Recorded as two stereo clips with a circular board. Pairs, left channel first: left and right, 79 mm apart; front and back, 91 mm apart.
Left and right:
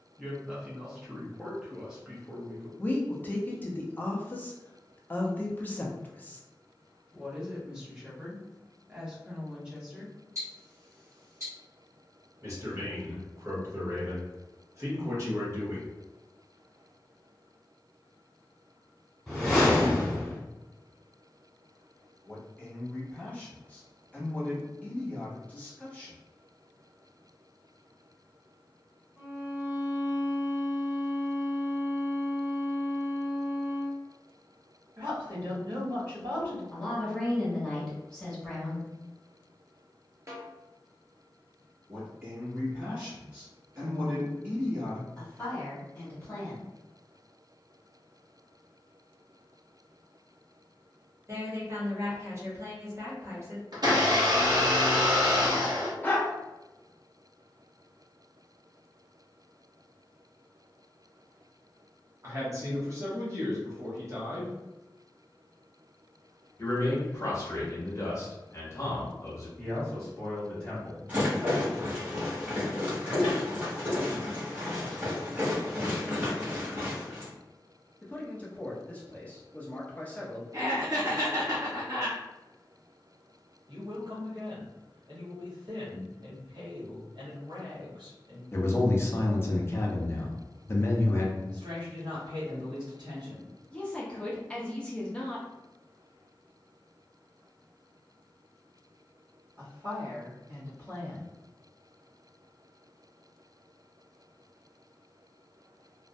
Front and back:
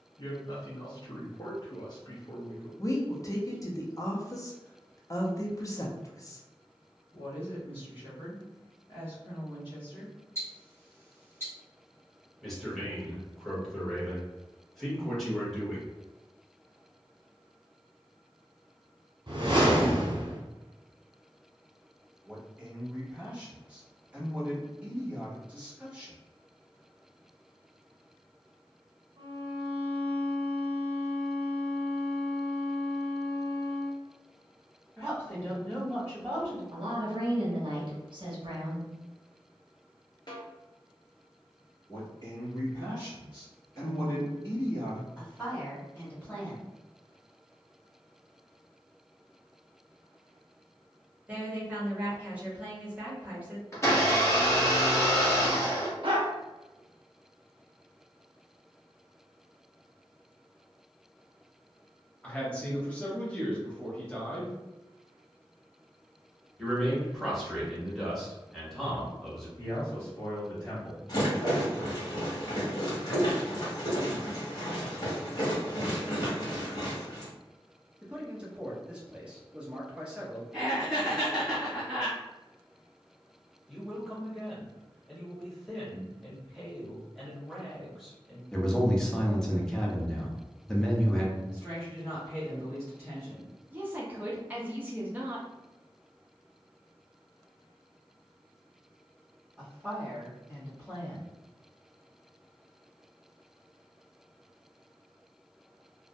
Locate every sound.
0.2 s a man speaking: 10° right, 0.6 m
2.8 s a woman speaking: 35° left, 0.5 m
7.1 s a woman speaking: 15° right, 1.4 m
10.3 s ticking: 55° right, 1.4 m
12.4 s a man speaking: 90° right, 1.1 m
19.3 s a whoosh: 175° left, 0.9 m
22.3 s a man speaking: 125° left, 0.9 m
29.2 s a violin: 165° right, 0.8 m
35.0 s a woman speaking: 70° right, 1.6 m
36.7 s a woman speaking: 170° left, 1.1 m
40.3 s a snare drum: 40° right, 0.9 m
41.9 s a man speaking: 40° right, 1.3 m
45.2 s a woman speaking: 45° left, 0.9 m
51.3 s a woman speaking: 115° right, 1.0 m
53.7 s a blender: 60° right, 0.8 m
56.0 s a dog barking: 155° left, 0.6 m
62.2 s a man speaking: 70° right, 0.9 m
66.6 s a man speaking: 90° left, 1.0 m
69.6 s a man speaking: 25° left, 1.0 m
71.1 s a rattle: 25° right, 1.3 m
78.0 s a man speaking: 125° left, 0.5 m
80.5 s laughter: 100° right, 1.4 m
83.7 s a man speaking: 90° right, 1.0 m
88.5 s a man speaking: 80° left, 0.5 m
91.5 s a woman speaking: 80° right, 1.0 m
93.7 s a woman speaking: 140° left, 0.6 m
99.6 s a woman speaking: 105° right, 1.3 m